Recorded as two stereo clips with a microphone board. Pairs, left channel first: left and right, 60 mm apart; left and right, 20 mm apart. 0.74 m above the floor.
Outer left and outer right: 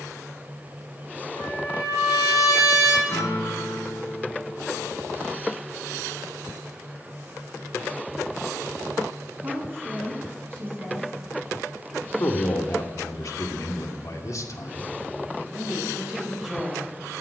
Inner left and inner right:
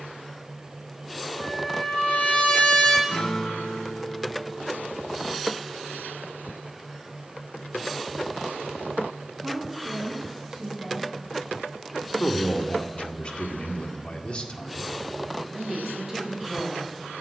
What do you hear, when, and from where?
1.4 s a trumpet: 70° left (ahead or behind), 5 m
3.1 s a guitar: 70° left (ahead or behind), 5 m
9.4 s a woman speaking: 35° right (ahead or behind), 7.5 m
12.2 s a man speaking: 65° left (ahead or behind), 2 m
15.3 s a woman speaking: 10° right (ahead or behind), 4 m